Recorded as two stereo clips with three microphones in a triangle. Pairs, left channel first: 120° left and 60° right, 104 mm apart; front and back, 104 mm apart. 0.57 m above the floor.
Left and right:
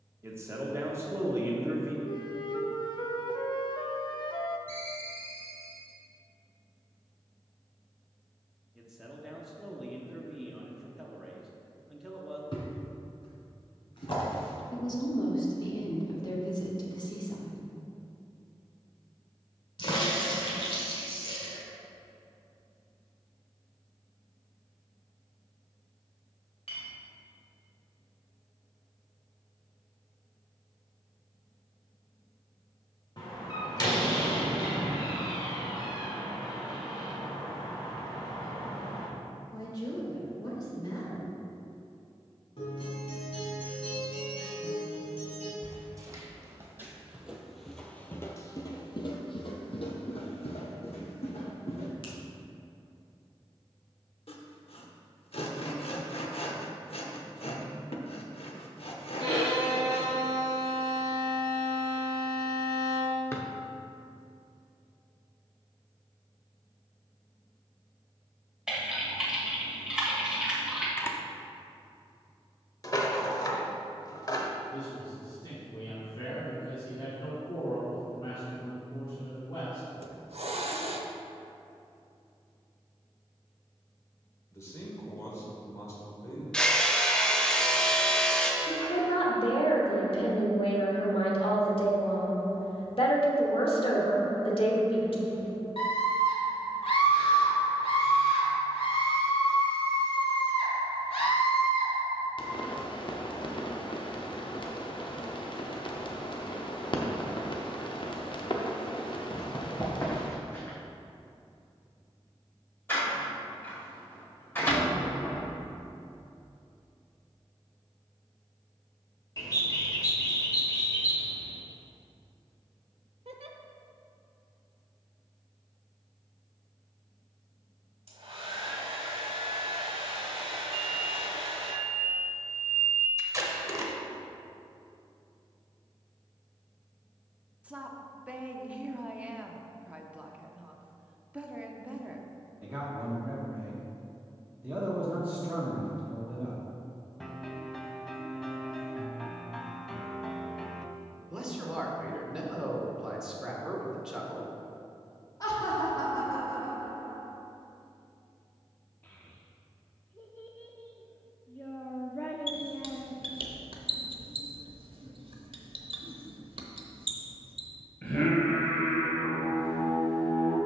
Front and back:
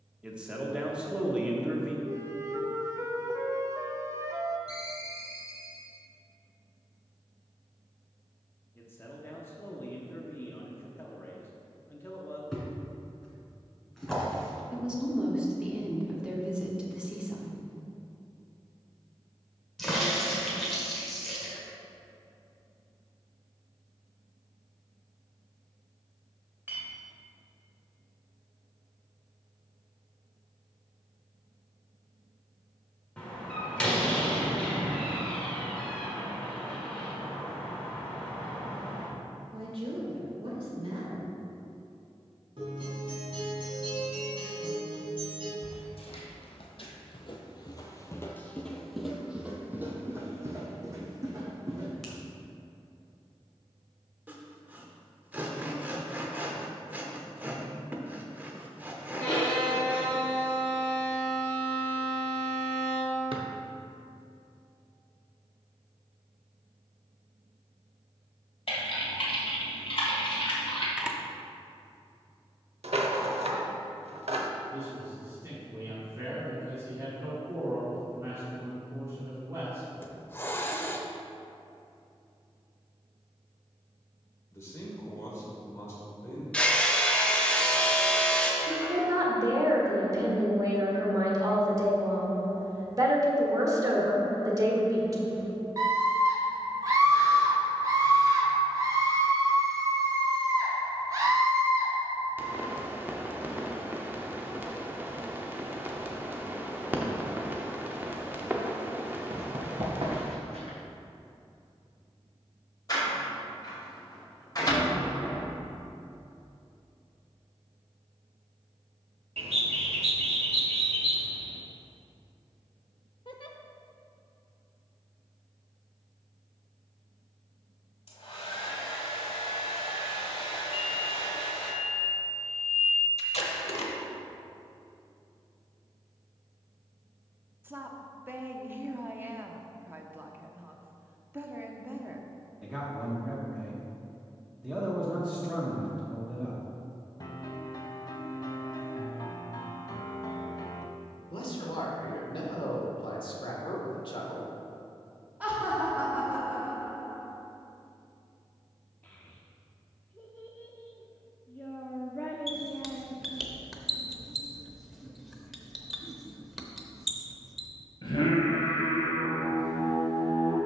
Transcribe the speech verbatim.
It settled down slowly and revealed. It settled down slowly into their V on its propeller race until it was. It was almost the end of their visit to the seaside. Why, Julie, what is the matter? This was distinctly unfair because he had no quarrel with the masculine portion of the West. The sink was much outdated. He could not bear the opinion laid on her mind all the day long. Better get the worst over. The day would be... Slap, bang, here I am, cried Blockhead Hans. Better and better. They got one rib right. The other was not strong enough to hold it up. Bless your heart, reader. No, replied Scrapper with a chuckle. You're right again.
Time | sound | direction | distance
0.2 | a man speaking | 105° right | 0.9 m
2.0 | a flute | 135° left | 0.6 m
4.7 | a ringtone | 50° left | 2.5 m
8.8 | a man speaking | 20° left | 0.9 m
12.5 | a thud | 85° left | 2.0 m
14.7 | a woman speaking | 105° left | 1.1 m
19.8 | a crack | 85° left | 1.7 m
26.7 | a clink | 115° left | 1.9 m
33.2 | a door slam | 75° left | 1.6 m
39.5 | a woman speaking | 165° left | 2 m
42.6 | a guitar | 150° left | 2 m
45.6 | footsteps | 5° right | 1.6 m
52.0 | a finger snap | 90° left | 1.7 m
54.3 | sawing | 110° left | 0.8 m
59.2 | a violin | 70° left | 2.5 m
63.3 | a drawer | straight behind | 0.7 m
68.7 | typing on a keyboard | 20° left | 1.7 m
71.0 | a camera shutter | 115° left | 0.6 m
72.8 | a rattle | 175° left | 0.7 m
74.7 | a man speaking | 130° left | 1.5 m
79.9 | a hiss | 70° right | 0.6 m
84.5 | a man speaking | 60° left | 1.9 m
86.5 | hammering | 55° left | 0.7 m
88.6 | a woman speaking | 130° left | 1.4 m
95.8 | a scream | 130° left | 2 m
102.4 | a pop | 115° left | 0.7 m
109.3 | running footsteps | 175° left | 2.5 m
112.9 | a door slam | 50° left | 2.5 m
119.4 | a bird | 175° left | 0.8 m
123.2 | a giggle | 40° right | 0.6 m
128.1 | a hair dryer | 30° right | 1.3 m
130.7 | an explosion | 25° right | 0.7 m
133.2 | tape being pulled | straight ahead | 0.9 m
137.6 | a woman speaking | 125° right | 0.6 m
142.6 | a man speaking | 105° right | 1.1 m
147.2 | a piano | 35° left | 0.5 m
151.3 | a man speaking | 25° left | 1.3 m
155.4 | laughter | 120° left | 1.0 m
159.0 | a child speaking | 60° left | 0.5 m
162.5 | a squeak | 90° right | 0.7 m
168.0 | singing | 45° left | 2.5 m